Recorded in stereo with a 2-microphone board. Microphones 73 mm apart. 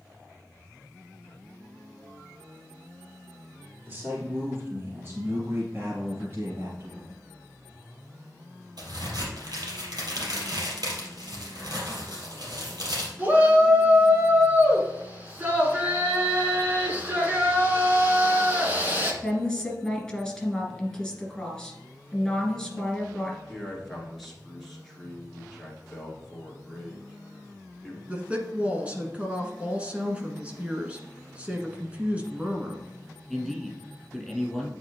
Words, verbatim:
The sight moved me as no great battle ever did afterward. Then the sick knight dressed him up and kissed the cross. Anon his squire brought. Here I found the spruce tree which I felled for a bridge. It... The thick walls had cut off all sound from his ears, save a confused murmur. Indeed, could anyone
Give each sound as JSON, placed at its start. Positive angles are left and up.
{"t": 3.9, "sound": "a man speaking", "side_deg": -25, "distance_m": 3.0}
{"t": 8.8, "sound": "a crack", "side_deg": -65, "distance_m": 3.5}
{"t": 13.2, "sound": "a shout", "side_deg": -25, "distance_m": 1.8}
{"t": 19.2, "sound": "a woman speaking", "side_deg": 5, "distance_m": 1.9}
{"t": 23.5, "sound": "a man speaking", "side_deg": 0, "distance_m": 2.5}
{"t": 28.1, "sound": "a woman speaking", "side_deg": -20, "distance_m": 1.2}
{"t": 33.3, "sound": "a man speaking", "side_deg": -5, "distance_m": 2.5}